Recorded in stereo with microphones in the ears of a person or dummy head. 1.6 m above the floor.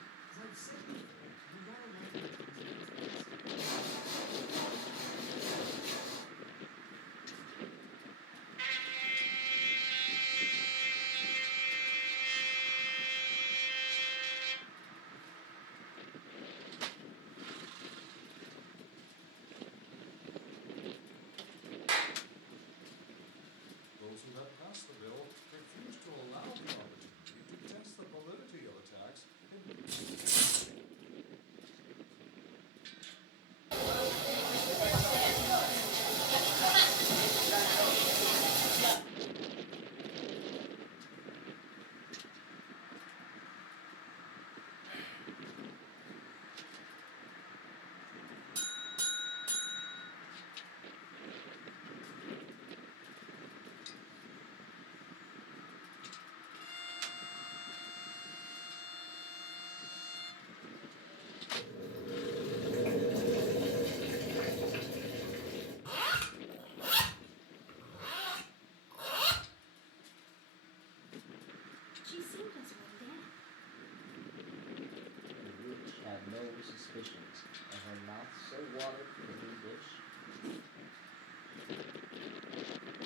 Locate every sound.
0.3 s a man speaking: 55° left (ahead or behind), 1.3 m
3.6 s sawing: 40° left (ahead or behind), 1.0 m
8.6 s a trumpet: 60° right (ahead or behind), 0.6 m
21.9 s a clap: 30° right (ahead or behind), 0.7 m
24.0 s a man speaking: 60° left (ahead or behind), 0.8 m
29.9 s tearing paper: 35° right (ahead or behind), 0.8 m
33.7 s frying: 25° right (ahead or behind), 0.6 m
44.8 s whispering: 60° left (ahead or behind), 2 m
48.5 s a buzzer: 20° right (ahead or behind), 1.3 m
56.5 s a violin: 40° left (ahead or behind), 1.5 m
61.5 s boiling: 35° left (ahead or behind), 2.5 m
65.8 s a zipper: 5° left (ahead or behind), 0.8 m
72.0 s a woman speaking: 10° left (ahead or behind), 2 m
75.4 s a man speaking: 15° right (ahead or behind), 0.5 m
80.4 s a whoosh: 30° right (ahead or behind), 1.7 m